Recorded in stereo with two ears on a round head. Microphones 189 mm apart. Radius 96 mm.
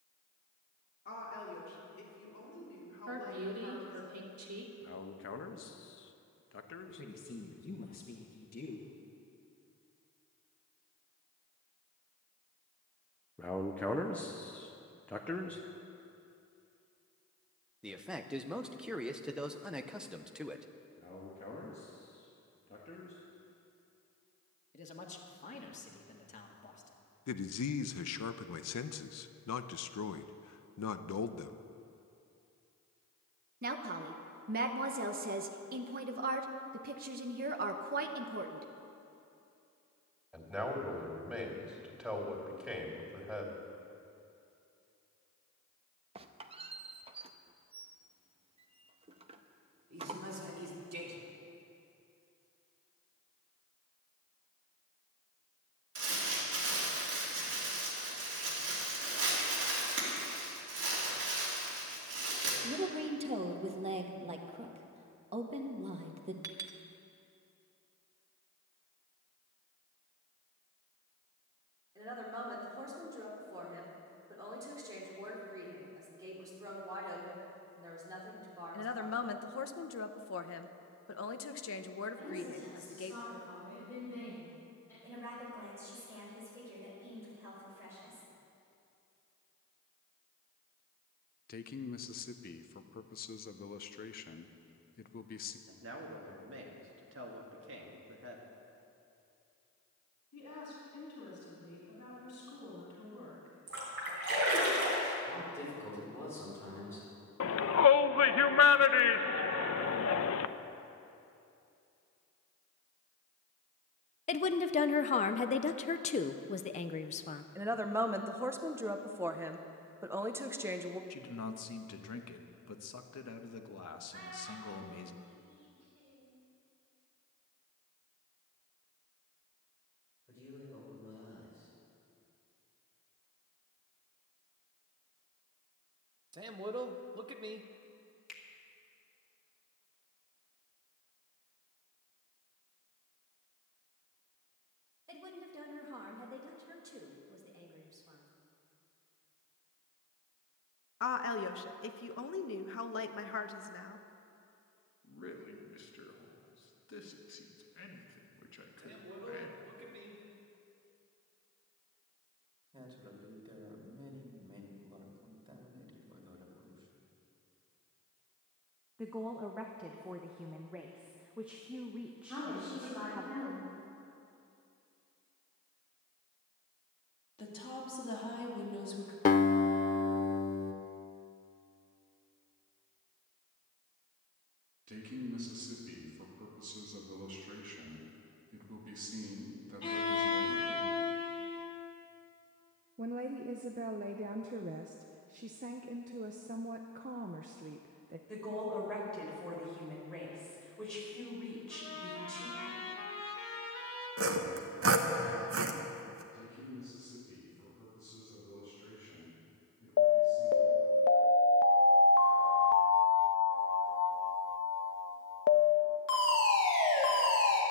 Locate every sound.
1.1 s a woman speaking: 40° left (ahead or behind), 3.5 m; by 4.0 s 65° left (ahead or behind), 4 m
3.1 s a woman speaking: 90° right, 2.5 m
4.8 s a man speaking: 65° left (ahead or behind), 1.0 m
6.8 s a woman speaking: 45° left (ahead or behind), 1.2 m
13.4 s a man speaking: 5° left (ahead or behind), 0.7 m
17.8 s a man speaking: 5° right (ahead or behind), 0.6 m
21.0 s a man speaking: 30° left (ahead or behind), 1.4 m
24.7 s a man speaking: 35° left (ahead or behind), 1.6 m
27.3 s a man speaking: 85° left, 0.6 m
33.6 s a woman speaking: 45° right (ahead or behind), 1.0 m
40.3 s a man speaking: 5° right (ahead or behind), 2.5 m
46.1 s a squeak: 30° right (ahead or behind), 0.6 m
49.9 s a man speaking: 45° right (ahead or behind), 3.5 m
56.0 s crumpling: 60° right (ahead or behind), 3.5 m
62.6 s a woman speaking: 30° right (ahead or behind), 1.3 m
66.4 s a clink: 15° right (ahead or behind), 0.6 m
72.0 s a woman speaking: 15° right (ahead or behind), 2.5 m
78.7 s a woman speaking: 65° left (ahead or behind), 0.8 m
82.2 s a woman speaking: 10° left (ahead or behind), 5 m
85.0 s a woman speaking: 10° right (ahead or behind), 5.5 m
91.5 s a man speaking: 45° left (ahead or behind), 0.7 m
95.7 s a man speaking: 60° right (ahead or behind), 2.0 m
100.3 s a woman speaking: 80° left, 3.5 m
103.7 s a splash: 55° right (ahead or behind), 3 m
105.3 s a man speaking: 10° left (ahead or behind), 4.5 m
107.4 s a shout: 75° left (ahead or behind), 0.7 m
114.3 s a woman speaking: 35° left (ahead or behind), 0.6 m
117.5 s a woman speaking: 10° right (ahead or behind), 0.9 m
121.1 s a man speaking: 85° left, 1.0 m
124.1 s a child speaking: 35° right (ahead or behind), 4 m
130.3 s a man speaking: 15° left (ahead or behind), 5 m
136.3 s a man speaking: 20° right (ahead or behind), 0.7 m
138.3 s a finger snap: centre (ahead or behind), 1.9 m
145.1 s a woman speaking: 15° right (ahead or behind), 1.8 m
151.0 s a woman speaking: 65° left (ahead or behind), 0.9 m
155.0 s a man speaking: 65° left (ahead or behind), 1.7 m
158.8 s a man speaking: 60° right (ahead or behind), 3.5 m
162.7 s a man speaking: 25° right (ahead or behind), 2 m
169.0 s a woman speaking: 5° right (ahead or behind), 0.8 m
172.3 s a woman speaking: 5° left (ahead or behind), 3 m
177.4 s a woman speaking: 25° left (ahead or behind), 2.5 m
179.2 s a guitar: 35° left (ahead or behind), 1.0 m
184.9 s a man speaking: 35° right (ahead or behind), 2.5 m
189.8 s a violin: 25° left (ahead or behind), 1.8 m
193.0 s a woman speaking: 35° right (ahead or behind), 0.5 m
198.3 s a woman speaking: 5° left (ahead or behind), 4.5 m
201.7 s a trumpet: 40° left (ahead or behind), 3 m
204.2 s sawing: 65° right (ahead or behind), 1.0 m
206.3 s a man speaking: 15° left (ahead or behind), 5 m
210.0 s an alarm: 60° left (ahead or behind), 0.7 m
216.1 s a fire alarm: 60° left (ahead or behind), 3.5 m